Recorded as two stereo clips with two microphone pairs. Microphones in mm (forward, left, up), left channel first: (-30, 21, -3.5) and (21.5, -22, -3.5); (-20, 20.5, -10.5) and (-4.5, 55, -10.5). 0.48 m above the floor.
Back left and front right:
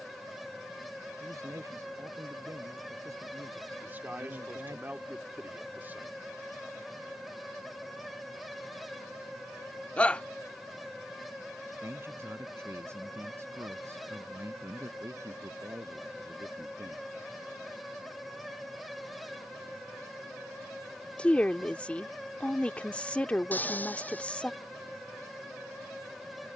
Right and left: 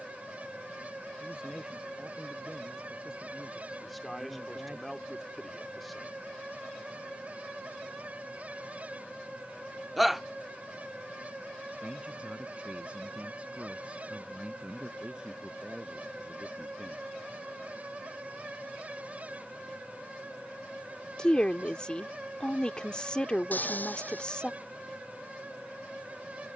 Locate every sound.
1.2 s a man speaking: straight ahead
3.8 s a man speaking: 20° right
10.0 s a shout: 135° left
11.7 s a man speaking: 10° left
15.0 s a man speaking: straight ahead
21.2 s a woman speaking: 165° right
23.5 s frying: 155° right